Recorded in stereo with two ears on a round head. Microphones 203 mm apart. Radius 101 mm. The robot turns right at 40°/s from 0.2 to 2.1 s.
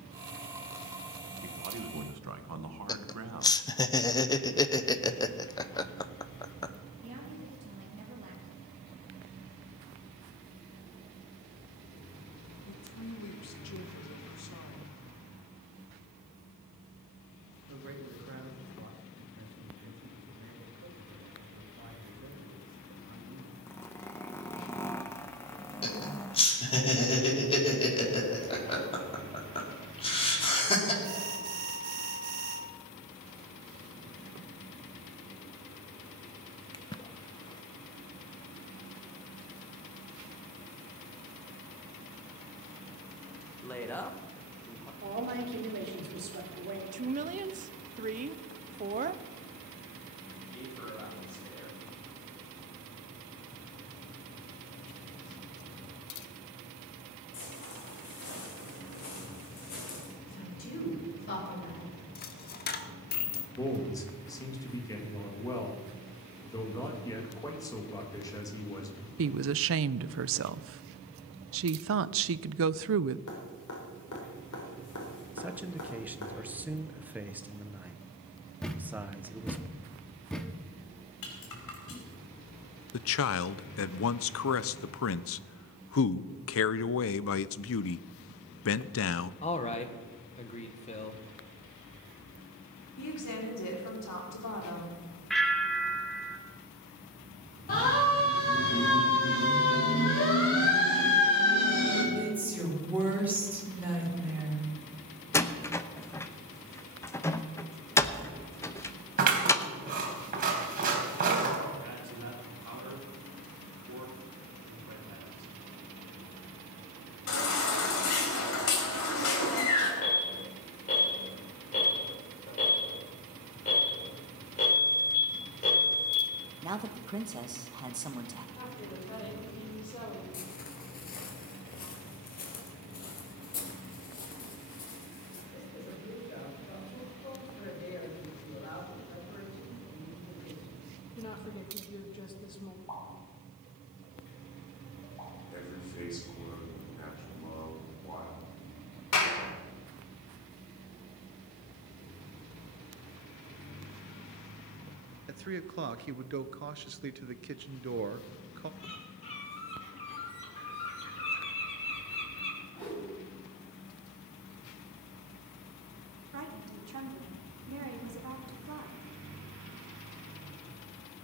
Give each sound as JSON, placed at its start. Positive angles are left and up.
{"t": 1.4, "sound": "a man speaking", "side_deg": -45, "distance_m": 1.5}
{"t": 2.9, "sound": "laughter", "side_deg": 15, "distance_m": 1.0}
{"t": 7.0, "sound": "a woman speaking", "side_deg": -30, "distance_m": 2.5}
{"t": 12.7, "sound": "a woman speaking", "side_deg": 75, "distance_m": 1.9}
{"t": 17.7, "sound": "a man speaking", "side_deg": -55, "distance_m": 3.0}
{"t": 23.7, "sound": "a zipper", "side_deg": 10, "distance_m": 0.9}
{"t": 25.8, "sound": "laughter", "side_deg": 25, "distance_m": 4.5}
{"t": 31.0, "sound": "an alarm", "side_deg": -55, "distance_m": 3.0}
{"t": 36.7, "sound": "a splash", "side_deg": 20, "distance_m": 0.7}
{"t": 43.6, "sound": "a woman speaking", "side_deg": 10, "distance_m": 1.6}
{"t": 45.0, "sound": "a woman speaking", "side_deg": -45, "distance_m": 3.0}
{"t": 46.9, "sound": "a woman speaking", "side_deg": -35, "distance_m": 0.8}
{"t": 50.4, "sound": "a man speaking", "side_deg": 5, "distance_m": 8.0}
{"t": 57.3, "sound": "footsteps", "side_deg": 55, "distance_m": 6.5}
{"t": 60.3, "sound": "a woman speaking", "side_deg": 40, "distance_m": 8.0}
{"t": 62.1, "sound": "a dropped coin", "side_deg": 40, "distance_m": 1.3}
{"t": 63.6, "sound": "a man speaking", "side_deg": 15, "distance_m": 2.5}
{"t": 69.2, "sound": "a woman speaking", "side_deg": -60, "distance_m": 0.6}
{"t": 73.3, "sound": "dripping", "side_deg": 65, "distance_m": 4.0}
{"t": 75.3, "sound": "a man speaking", "side_deg": -5, "distance_m": 0.9}
{"t": 78.6, "sound": "a thud", "side_deg": 5, "distance_m": 1.2}
{"t": 81.2, "sound": "a rattle", "side_deg": 85, "distance_m": 5.0}
{"t": 82.9, "sound": "a man speaking", "side_deg": 60, "distance_m": 0.5}
{"t": 89.4, "sound": "a man speaking", "side_deg": 30, "distance_m": 1.5}
{"t": 93.0, "sound": "a woman speaking", "side_deg": 80, "distance_m": 3.5}
{"t": 95.3, "sound": "a bell", "side_deg": 0, "distance_m": 1.6}
{"t": 97.7, "sound": "a siren", "side_deg": 40, "distance_m": 6.0}
{"t": 102.2, "sound": "a woman speaking", "side_deg": -5, "distance_m": 5.0}
{"t": 105.3, "sound": "a door slam", "side_deg": 10, "distance_m": 0.7}
{"t": 109.2, "sound": "scissors", "side_deg": -35, "distance_m": 4.0}
{"t": 111.8, "sound": "a man speaking", "side_deg": -80, "distance_m": 3.5}
{"t": 117.3, "sound": "a baby crying", "side_deg": 60, "distance_m": 3.5}
{"t": 120.0, "sound": "an alarm", "side_deg": 35, "distance_m": 6.5}
{"t": 126.6, "sound": "a man speaking", "side_deg": -20, "distance_m": 1.1}
{"t": 128.6, "sound": "a woman speaking", "side_deg": 25, "distance_m": 5.5}
{"t": 130.3, "sound": "footsteps", "side_deg": 35, "distance_m": 1.8}
{"t": 135.5, "sound": "a man speaking", "side_deg": 30, "distance_m": 7.0}
{"t": 141.2, "sound": "a woman speaking", "side_deg": 20, "distance_m": 1.9}
{"t": 142.9, "sound": "a pop", "side_deg": 20, "distance_m": 8.0}
{"t": 145.5, "sound": "a man speaking", "side_deg": 20, "distance_m": 5.0}
{"t": 149.1, "sound": "a clap", "side_deg": 80, "distance_m": 5.0}
{"t": 155.3, "sound": "a man speaking", "side_deg": -45, "distance_m": 0.7}
{"t": 158.8, "sound": "a bird", "side_deg": 25, "distance_m": 3.0}
{"t": 162.7, "sound": "a whoosh", "side_deg": 5, "distance_m": 9.0}
{"t": 166.3, "sound": "a woman speaking", "side_deg": -65, "distance_m": 3.0}